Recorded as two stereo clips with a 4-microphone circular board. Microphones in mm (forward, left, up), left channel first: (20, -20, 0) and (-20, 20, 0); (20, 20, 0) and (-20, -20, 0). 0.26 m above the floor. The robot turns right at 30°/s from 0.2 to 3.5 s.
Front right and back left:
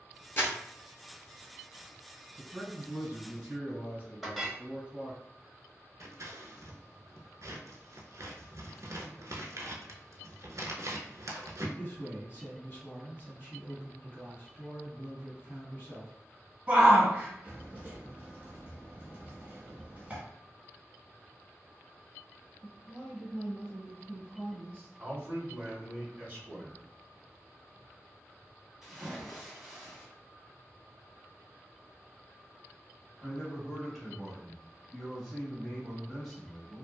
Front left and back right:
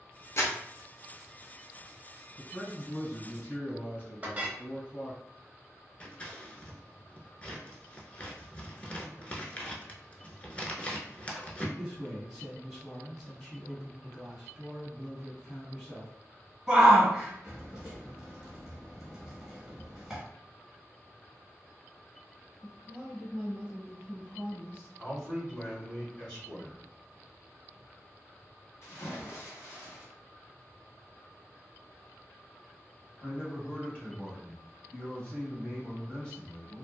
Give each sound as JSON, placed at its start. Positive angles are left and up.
{"t": 0.4, "sound": "crumpling", "azimuth_deg": 5, "distance_m": 0.7}
{"t": 2.4, "sound": "a man speaking", "azimuth_deg": 50, "distance_m": 1.4}
{"t": 4.2, "sound": "a clink", "azimuth_deg": -130, "distance_m": 0.8}
{"t": 6.0, "sound": "scissors", "azimuth_deg": 110, "distance_m": 0.6}
{"t": 11.8, "sound": "a man speaking", "azimuth_deg": -45, "distance_m": 1.7}
{"t": 16.7, "sound": "a shout", "azimuth_deg": 160, "distance_m": 1.1}
{"t": 22.6, "sound": "a woman speaking", "azimuth_deg": 165, "distance_m": 1.0}
{"t": 25.0, "sound": "a man speaking", "azimuth_deg": 90, "distance_m": 1.6}
{"t": 28.8, "sound": "a splash", "azimuth_deg": 45, "distance_m": 1.1}
{"t": 33.2, "sound": "a man speaking", "azimuth_deg": 40, "distance_m": 1.0}